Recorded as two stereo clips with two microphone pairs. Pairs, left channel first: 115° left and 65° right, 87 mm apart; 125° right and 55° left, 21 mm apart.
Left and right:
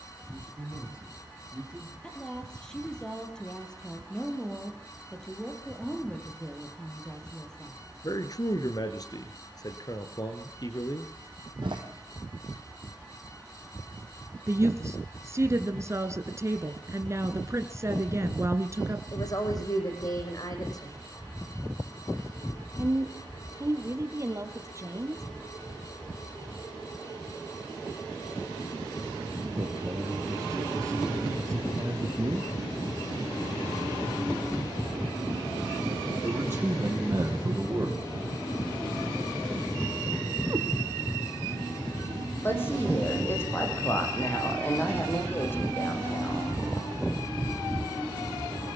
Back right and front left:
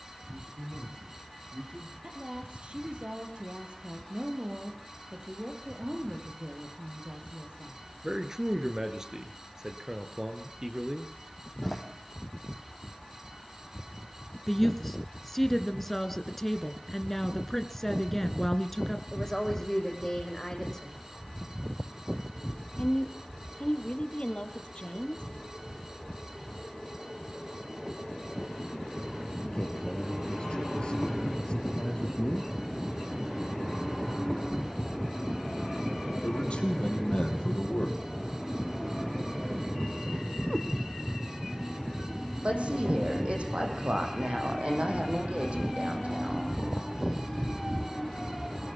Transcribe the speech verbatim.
and humility. You too? At last she resolved to ask help no more, but to work her own wicked will upon Graciosa. Very true, your majesty, said Colonel Plum eagerly. The youths seated themselves at the table, and now the prince said again, while he took up... It was always you that Dave and I looked to. Can you, can you really be in love with James? Does Melanie share the same plans with you? There were too many men for the work. But see here, it's five o'clock now, and I have an engagement downtown.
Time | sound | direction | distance
0.3 | a man speaking | 15° left | 7.5 m
2.0 | a woman speaking | 35° left | 3.5 m
8.0 | a man speaking | 105° left | 2 m
11.6 | a door slam | 45° right | 3.5 m
14.5 | a woman speaking | 60° right | 1.6 m
19.1 | a woman speaking | 160° left | 5.5 m
22.8 | a woman speaking | 120° right | 3 m
29.4 | a man speaking | 105° right | 2.5 m
36.2 | a man speaking | 125° right | 4.5 m
40.5 | a cat meowing | 10° right | 2 m
42.4 | a woman speaking | 50° left | 6 m